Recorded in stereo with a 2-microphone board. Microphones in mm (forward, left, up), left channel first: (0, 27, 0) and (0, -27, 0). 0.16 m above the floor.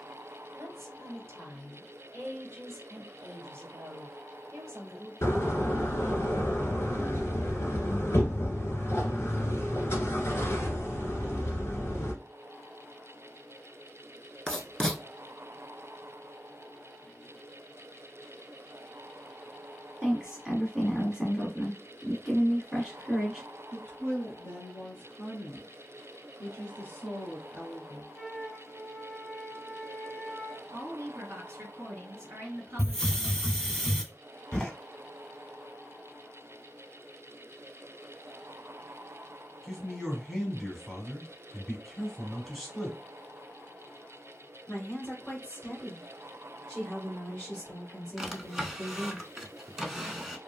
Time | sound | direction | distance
0.6 | a woman speaking | 50° right (ahead or behind) | 1.7 m
5.2 | a door slam | 50° left (ahead or behind) | 1.3 m
14.5 | writing | 10° left (ahead or behind) | 0.7 m
20.0 | a woman speaking | 15° right (ahead or behind) | 1.0 m
23.7 | a woman speaking | 35° right (ahead or behind) | 1.6 m
28.1 | a flute | 10° right (ahead or behind) | 0.7 m
30.7 | a woman speaking | 50° right (ahead or behind) | 2 m
32.8 | a hiss | 5° left (ahead or behind) | 0.6 m
34.5 | a door slam | 10° left (ahead or behind) | 0.7 m
39.6 | a man speaking | centre (ahead or behind) | 1.1 m
44.7 | a woman speaking | 20° left (ahead or behind) | 1.5 m
48.2 | a drawer | 10° right (ahead or behind) | 0.6 m